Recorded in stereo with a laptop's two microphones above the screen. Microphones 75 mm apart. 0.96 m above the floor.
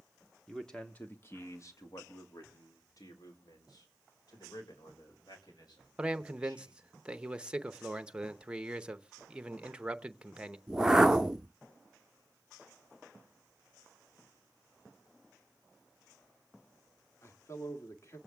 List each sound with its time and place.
0.5 s a man speaking: centre (ahead or behind), 1.0 m; by 6.9 s 70° left (ahead or behind), 7.5 m
6.0 s a man speaking: 15° right (ahead or behind), 0.7 m
10.7 s a whoosh: 10° right (ahead or behind), 0.6 m
17.2 s a man speaking: 40° left (ahead or behind), 1.6 m